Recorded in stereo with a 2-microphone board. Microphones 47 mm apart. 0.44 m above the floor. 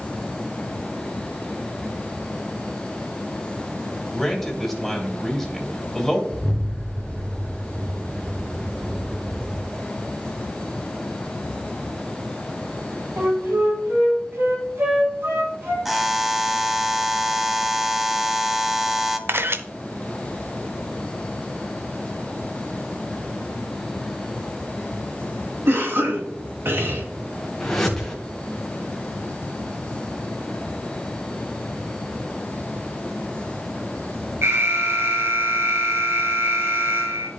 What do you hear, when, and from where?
4.1 s a man speaking: centre (ahead or behind), 2.5 m
6.3 s an explosion: 5° left (ahead or behind), 1.2 m
13.2 s a flute: 55° right (ahead or behind), 2 m
15.8 s a buzzer: 5° right (ahead or behind), 0.6 m
19.3 s a camera shutter: 60° right (ahead or behind), 0.5 m
25.7 s a cough: 60° right (ahead or behind), 1.9 m
27.6 s a whoosh: 5° left (ahead or behind), 1.8 m
34.4 s an alarm: 65° right (ahead or behind), 4 m